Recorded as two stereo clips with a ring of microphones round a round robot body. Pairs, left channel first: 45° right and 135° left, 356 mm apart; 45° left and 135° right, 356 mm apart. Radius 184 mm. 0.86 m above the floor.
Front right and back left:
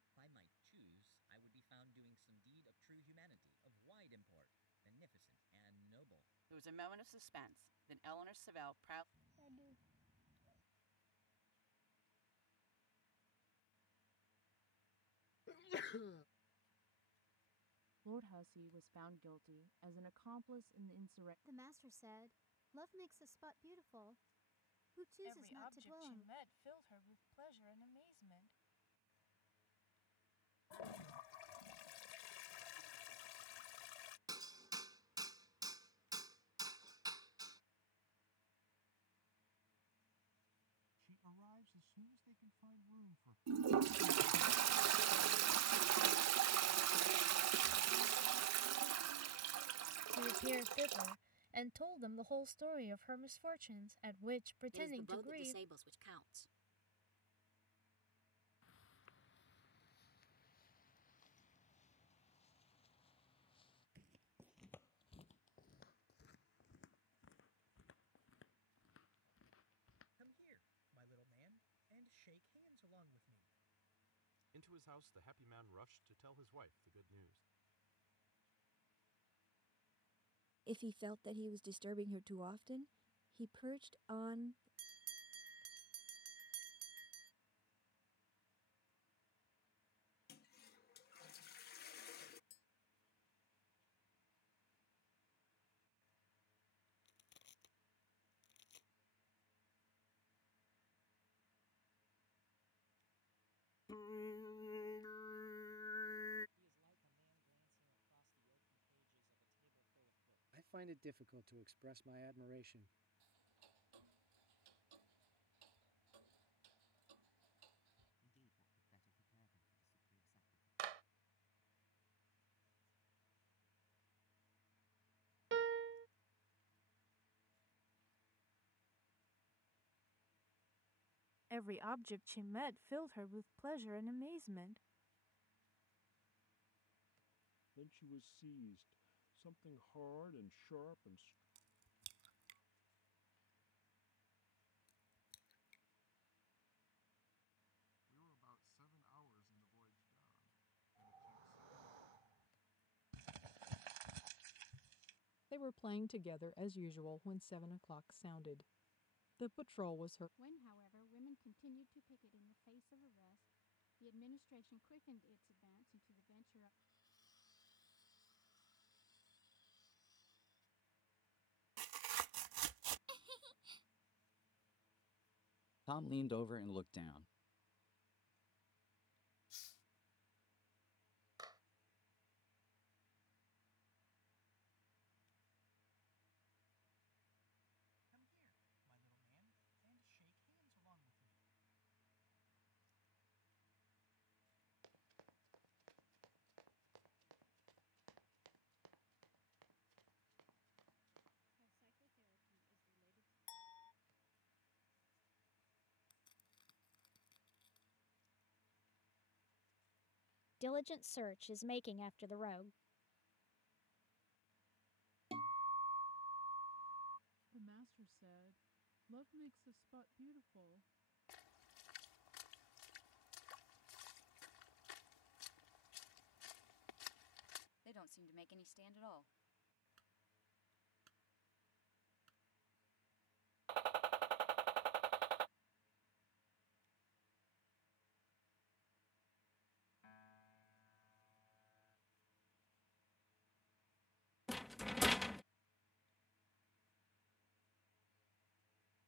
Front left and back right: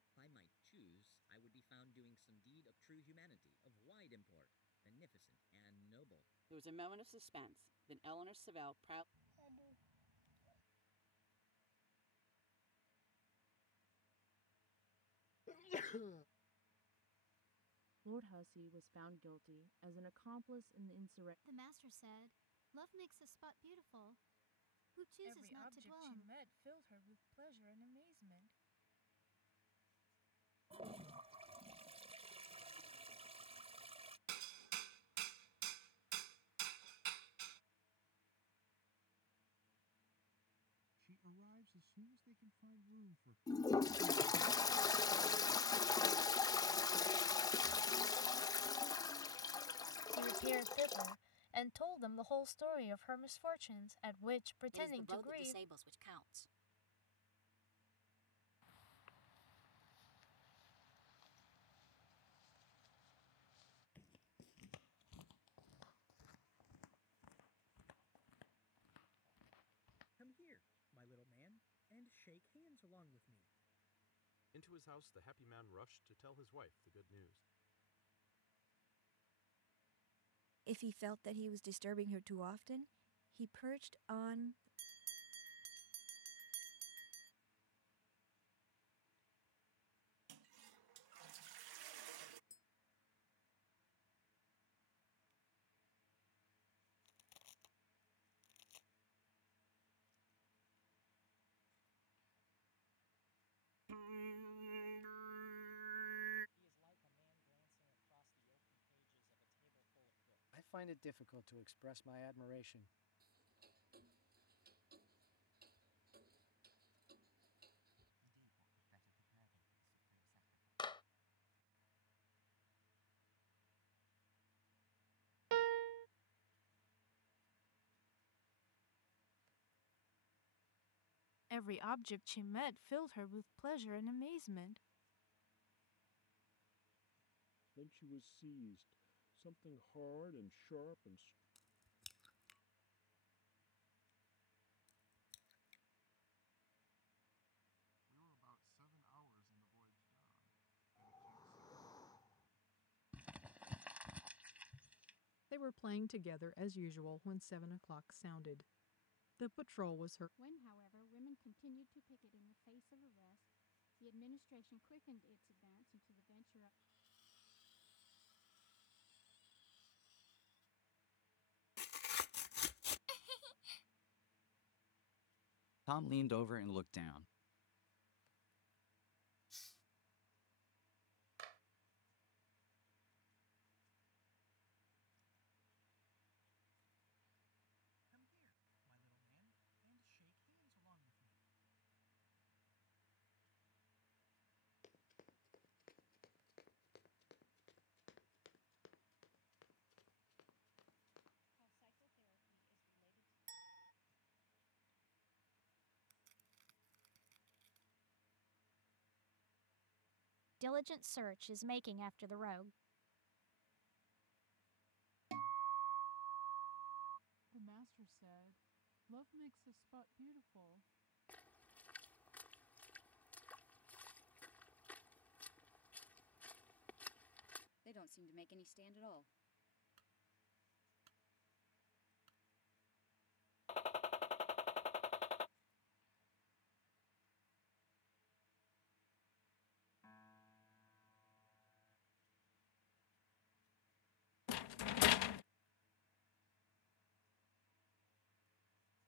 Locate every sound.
0.2 s a man speaking: 105° left
6.5 s a woman speaking: 150° left
9.1 s a child speaking: 155° right
15.5 s a sneeze: 10° right
18.1 s a woman speaking: 175° left
21.4 s a woman speaking: 145° right
25.2 s a woman speaking: 70° right
30.7 s a toilet flushing: 60° right
34.3 s hammering: 145° right
41.0 s a man speaking: 160° left
43.5 s a toilet flushing: 120° left
50.2 s a woman speaking: 65° left
54.7 s a woman speaking: 175° right
58.6 s footsteps: 10° left; by 63.9 s 30° left
64.0 s footsteps: 125° left; by 70.1 s 10° left
70.2 s a man speaking: 130° left
74.5 s a man speaking: 95° left
80.7 s a woman speaking: 150° right
84.8 s a bell: straight behind
90.3 s a toilet flushing: 110° right
92.5 s tapping: 35° right
97.0 s crushing: 15° left
103.9 s singing: 125° right
106.6 s a man speaking: 85° left
110.5 s a man speaking: 70° left
113.2 s ticking: 160° left
118.2 s a man speaking: 120° right
120.8 s a clap: 125° left
125.5 s a piano: 165° right
131.5 s a woman speaking: 55° left
137.8 s a man speaking: 15° right
141.6 s a crack: 135° left
144.9 s a crack: 20° left
148.1 s a man speaking: 95° right
150.9 s a whoosh: 125° left
153.1 s crumpling: 140° left
155.5 s a woman speaking: 20° left
160.4 s a woman speaking: straight ahead
166.8 s cutlery clinking: 35° left
171.8 s tearing paper: 110° left
173.1 s a giggle: 60° left
175.9 s a man speaking: 30° left
179.5 s a hiss: 45° right
181.4 s a clap: 145° right
188.1 s a man speaking: 175° left
194.8 s running footsteps: 115° left; by 201.4 s 95° left
201.6 s a woman speaking: 70° left
203.5 s a clink: 65° right
206.1 s a crack: 125° right
210.6 s a woman speaking: 115° right
215.3 s a guitar: 150° right
217.5 s a woman speaking: 170° right
221.3 s a splash: 40° right
227.8 s a woman speaking: 20° right
230.0 s a clunk: 170° right
233.7 s a gunshot: 120° left
240.0 s a piano: 35° right
244.5 s a rattle: 45° left